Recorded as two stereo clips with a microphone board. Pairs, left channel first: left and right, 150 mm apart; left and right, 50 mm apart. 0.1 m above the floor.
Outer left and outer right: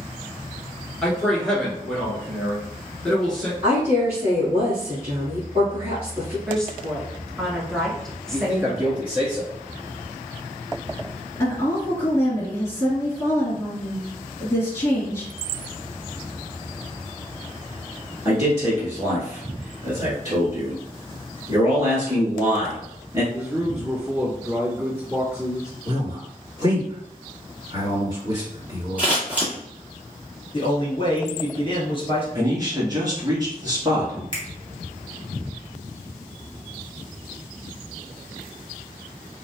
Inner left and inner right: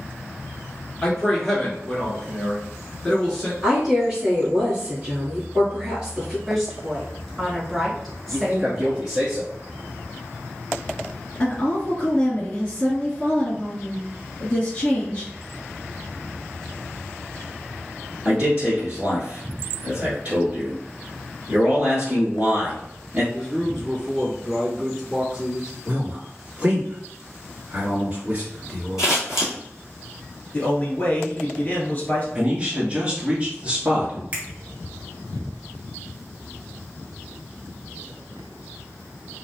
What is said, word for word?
I pray heaven, went on the canary, that it will send... I dare say it was, said Johnny, or perhaps the first boy. Honor bright, say... You think I'm guilty, say so. An awful calamity has suddenly fallen upon you, this change. I did take his life, as I have told you. You're all asking why. And his rooms were full of dry goods boxes. Wilma, Lena, I almost whispered the order. The only way he could get in was by... Anish had just reached the spot.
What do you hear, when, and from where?
1.0 s a man speaking: 5° left (ahead or behind), 1.3 m
3.6 s a woman speaking: 15° right (ahead or behind), 1.6 m
6.5 s a woman speaking: 5° left (ahead or behind), 1.1 m
8.3 s a man speaking: 15° right (ahead or behind), 1.6 m
11.4 s a woman speaking: 20° left (ahead or behind), 1.9 m
18.2 s a man speaking: 25° right (ahead or behind), 1.3 m
23.3 s a man speaking: 10° right (ahead or behind), 1.9 m
25.9 s a man speaking: 30° right (ahead or behind), 1.8 m
29.0 s scissors: 10° right (ahead or behind), 1.8 m
30.5 s a man speaking: 35° left (ahead or behind), 1.3 m
32.4 s a man speaking: 25° right (ahead or behind), 1.2 m
34.3 s a finger snap: 30° right (ahead or behind), 1.6 m